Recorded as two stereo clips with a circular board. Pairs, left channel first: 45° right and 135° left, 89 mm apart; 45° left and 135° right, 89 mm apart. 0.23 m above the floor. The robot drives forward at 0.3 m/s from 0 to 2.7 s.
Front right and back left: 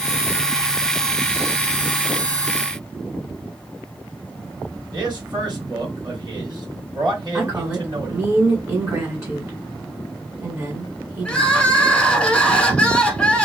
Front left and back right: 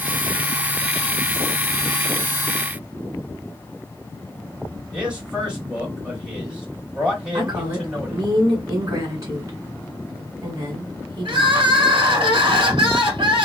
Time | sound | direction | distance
4.9 | a man speaking | 150° left | 2.5 m
7.3 | a woman speaking | 175° right | 1.7 m
11.2 | crying | 125° right | 0.9 m